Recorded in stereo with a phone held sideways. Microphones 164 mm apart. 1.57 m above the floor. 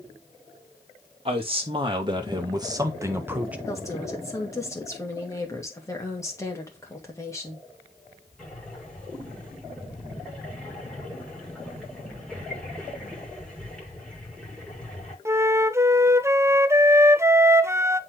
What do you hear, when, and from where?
1.2 s a man speaking: 35° right (ahead or behind), 2.5 m; by 3.6 s 10° right (ahead or behind), 1.2 m
3.7 s a woman speaking: 20° left (ahead or behind), 3 m
8.4 s breathing: 5° left (ahead or behind), 6.5 m
15.2 s a flute: 15° right (ahead or behind), 0.5 m